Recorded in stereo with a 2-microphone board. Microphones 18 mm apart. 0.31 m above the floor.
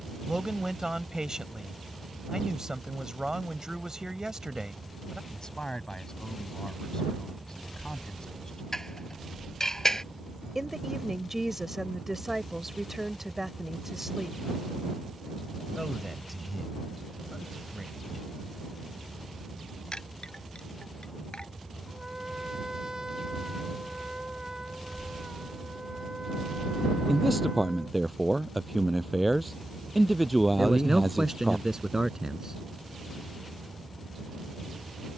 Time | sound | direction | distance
0.3 | a man speaking | 40° right (ahead or behind) | ?
5.3 | a man speaking | 45° left (ahead or behind) | ?
8.7 | dishes clattering | 25° left (ahead or behind) | ?
10.6 | a woman speaking | 20° right (ahead or behind) | ?
15.8 | a man speaking | 5° right (ahead or behind) | ?
19.9 | a chime | 60° left (ahead or behind) | ?
21.9 | a trumpet | 40° right (ahead or behind) | ?
27.1 | a man speaking | 5° right (ahead or behind) | ?
30.6 | a man speaking | 40° right (ahead or behind) | ?